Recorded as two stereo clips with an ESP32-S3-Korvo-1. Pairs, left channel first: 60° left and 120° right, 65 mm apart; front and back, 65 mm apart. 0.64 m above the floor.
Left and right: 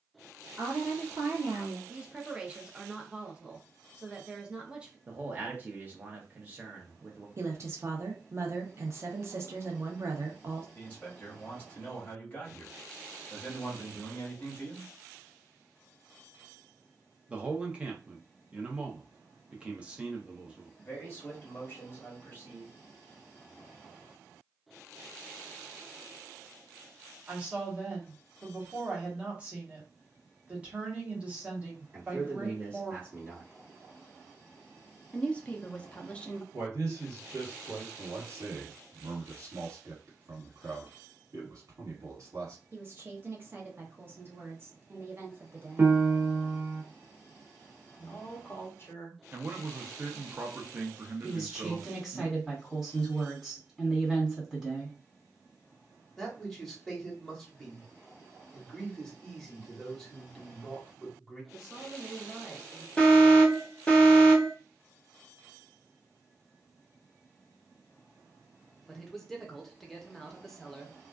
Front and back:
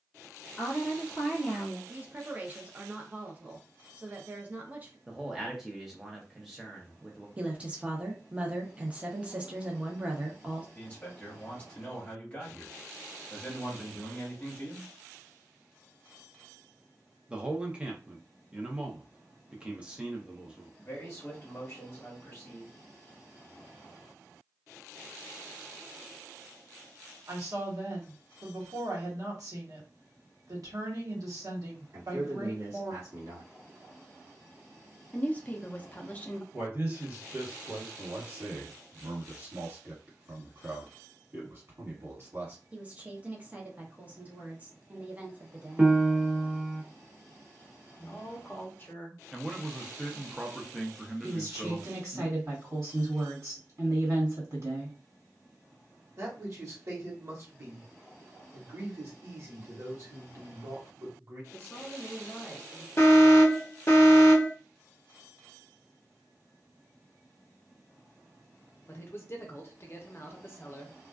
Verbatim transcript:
All that I require now is These preparations are not volatile, so that there is not much. The whole attitude is one of concern with what He left his father, mother, and seven sisters and one brother, all The inspector wants to know how you got here. Has anyone been doing anything to you? The whole encampment, in a moment, became a scene of the most Very swift motions unperceived. I saw then, but before I had not seen it, the turning and descending I by fear the great greatness horror. Ask me not. A newspaper was published in. Why, this is just what. Oh, I say, murmured a small skeptic from the crowd. It was twenty bullets less. He was chafed and excited by Coulson's words and the events of the day. No culture. And when it was a fit and proper thing for him to He do was so. chafed and excited by Coulson's words and the events of the day. That which is fated must be, and grief is easy to those who do naught but grieve. I saw the moon rise for the. But it was difficult to get him out of the cellar.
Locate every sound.
0.6 s a woman speaking: 105° right, 1.5 m
1.9 s a woman speaking: 175° right, 0.5 m
5.1 s a man speaking: 100° right, 0.6 m
7.4 s a woman speaking: 120° right, 0.7 m
10.8 s a man speaking: 30° left, 1.2 m
17.3 s a man speaking: 150° right, 0.6 m
20.8 s a man speaking: 25° left, 1.1 m
27.3 s a woman speaking: 170° left, 1.2 m
31.9 s a man speaking: 170° right, 1.5 m
35.1 s a woman speaking: 20° left, 0.5 m
36.5 s a man speaking: 135° right, 1.6 m
38.0 s a man speaking: 135° right, 1.8 m
42.7 s a woman speaking: 135° right, 0.8 m
45.8 s a piano: 125° right, 0.6 m
48.0 s a woman speaking: 35° left, 0.8 m
49.3 s a man speaking: 95° right, 0.6 m
51.2 s a woman speaking: 150° left, 1.6 m
56.2 s a man speaking: 140° left, 1.1 m
61.5 s a woman speaking: 45° right, 1.2 m
63.0 s an alarm: 5° right, 0.7 m
68.9 s a man speaking: 25° right, 0.7 m